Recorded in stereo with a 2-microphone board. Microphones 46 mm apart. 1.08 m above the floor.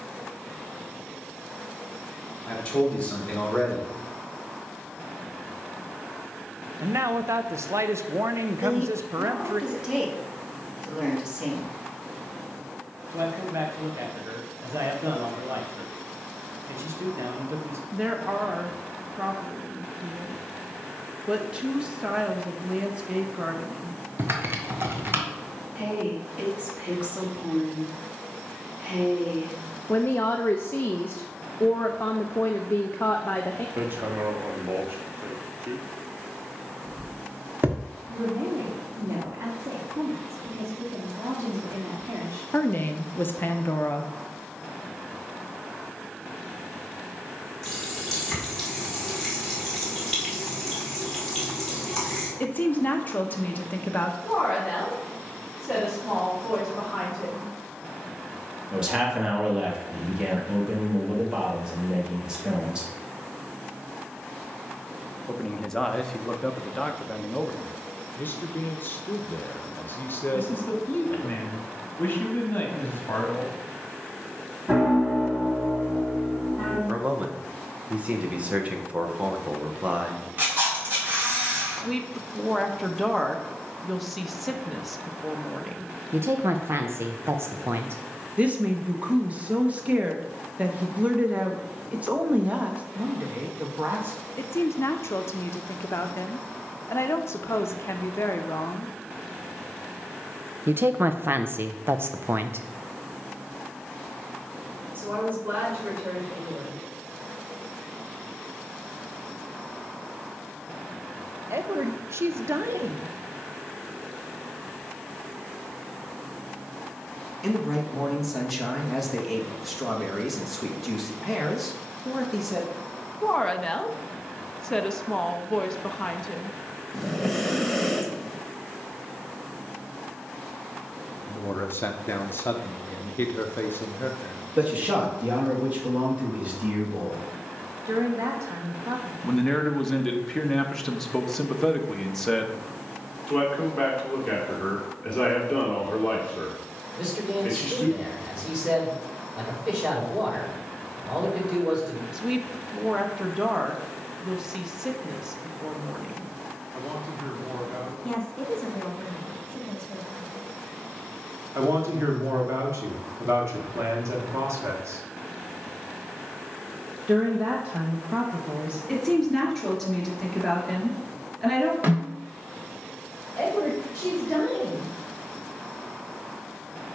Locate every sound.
2.5 s a man speaking: 25° left (ahead or behind), 2 m
6.8 s a man speaking: 70° right (ahead or behind), 0.5 m
8.6 s a woman speaking: 15° right (ahead or behind), 1.7 m
13.1 s a man speaking: 65° right (ahead or behind), 1.1 m
17.9 s a woman speaking: 20° right (ahead or behind), 1.1 m
24.2 s typing on a keyboard: 50° right (ahead or behind), 1.0 m
25.8 s a woman speaking: 25° right (ahead or behind), 2 m
29.9 s a woman speaking: 40° left (ahead or behind), 0.6 m
33.8 s hammering: 45° right (ahead or behind), 1.0 m
38.1 s a woman speaking: 80° right, 1.7 m
42.5 s a woman speaking: 45° left (ahead or behind), 0.8 m
47.6 s a running tap: 5° left (ahead or behind), 2.5 m
52.4 s a woman speaking: 35° left (ahead or behind), 1.0 m
54.2 s a woman speaking: 5° right (ahead or behind), 3.5 m
58.7 s a man speaking: 15° right (ahead or behind), 1.6 m
65.3 s a man speaking: 10° left (ahead or behind), 0.9 m
68.2 s a man speaking: 45° left (ahead or behind), 1.0 m
70.3 s a man speaking: 40° left (ahead or behind), 2.0 m
74.7 s a piano: 20° right (ahead or behind), 3 m
76.9 s a man speaking: 30° right (ahead or behind), 1.1 m
80.4 s a camera shutter: 35° right (ahead or behind), 3.5 m
81.8 s a woman speaking: centre (ahead or behind), 0.9 m
86.1 s a woman speaking: 55° right (ahead or behind), 0.7 m
88.4 s a woman speaking: 30° right (ahead or behind), 1.0 m
92.9 s a woman speaking: 45° right (ahead or behind), 1.6 m
94.4 s a woman speaking: 65° left (ahead or behind), 0.7 m
100.7 s a woman speaking: 50° right (ahead or behind), 0.6 m
104.9 s a woman speaking: 40° right (ahead or behind), 3.5 m
111.5 s a woman speaking: 60° right (ahead or behind), 0.6 m
117.4 s a man speaking: centre (ahead or behind), 1.6 m
123.2 s a woman speaking: 15° left (ahead or behind), 0.6 m
126.9 s breathing: centre (ahead or behind), 1.0 m
131.2 s a man speaking: 50° left (ahead or behind), 0.8 m
134.6 s a man speaking: 30° right (ahead or behind), 1.9 m
137.9 s a woman speaking: 80° right, 1.3 m
139.2 s a man speaking: 10° left (ahead or behind), 0.9 m
143.3 s a man speaking: 15° left (ahead or behind), 2.5 m
147.0 s a man speaking: 20° right (ahead or behind), 4 m
152.1 s a woman speaking: 10° right (ahead or behind), 1.0 m
156.7 s a man speaking: 25° right (ahead or behind), 2.5 m
158.0 s a woman speaking: 20° left (ahead or behind), 1.5 m
161.6 s a man speaking: 80° right, 1.6 m
167.1 s a woman speaking: 25° right (ahead or behind), 0.8 m
168.9 s a woman speaking: 5° left (ahead or behind), 2.5 m
171.8 s a snare drum: 40° right (ahead or behind), 2.0 m
173.3 s a woman speaking: 15° left (ahead or behind), 3.5 m